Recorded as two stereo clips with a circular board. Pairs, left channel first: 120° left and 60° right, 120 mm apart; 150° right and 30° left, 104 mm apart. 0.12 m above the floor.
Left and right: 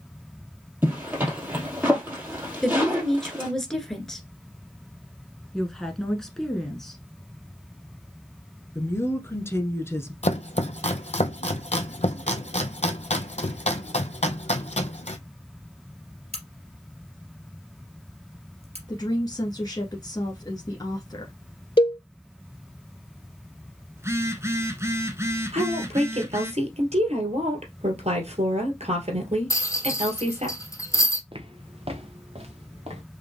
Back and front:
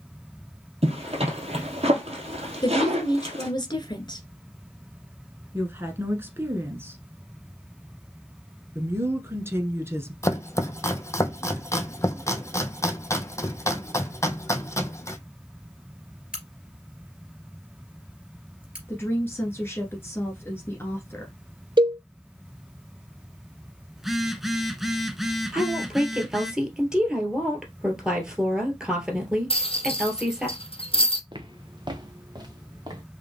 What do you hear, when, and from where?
0.8 s a zipper: 15° left, 2.5 m
2.6 s a woman speaking: 155° right, 1.5 m
5.5 s a woman speaking: 40° left, 1.1 m
8.8 s a woman speaking: 70° left, 1.2 m
10.2 s chopping: 150° left, 0.7 m
16.3 s a crack: 50° right, 2.5 m
18.9 s a woman speaking: 155° left, 1.4 m
21.8 s a cowbell: 70° left, 0.5 m
24.0 s a phone buzzing: 55° right, 0.9 m
25.5 s a woman speaking: 50° right, 2 m
29.5 s a rattle: 175° right, 0.9 m
31.3 s footsteps: 15° right, 1.2 m; by 33.0 s 25° right, 2.5 m